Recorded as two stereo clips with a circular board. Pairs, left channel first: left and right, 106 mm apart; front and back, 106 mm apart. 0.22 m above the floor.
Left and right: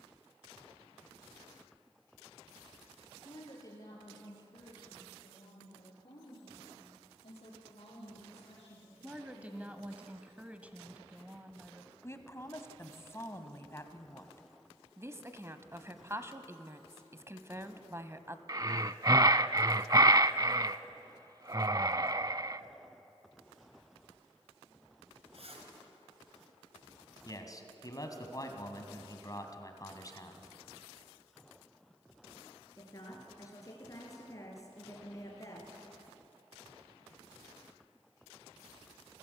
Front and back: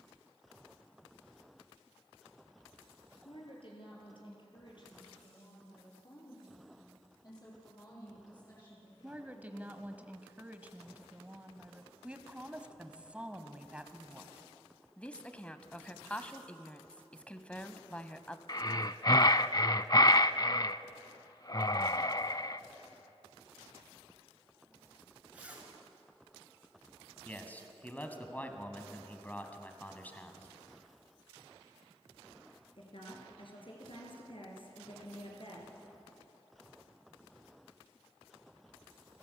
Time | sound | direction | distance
3.2 | a woman speaking | 30° left | 4.5 m
9.0 | a woman speaking | 140° right | 0.9 m
12.0 | a woman speaking | 115° left | 1.4 m
15.0 | a woman speaking | 65° right | 1.0 m
18.5 | breathing | 45° right | 0.5 m
25.3 | a zipper | 105° right | 3.5 m
27.2 | a man speaking | 65° left | 1.9 m
32.8 | a woman speaking | 30° left | 3.5 m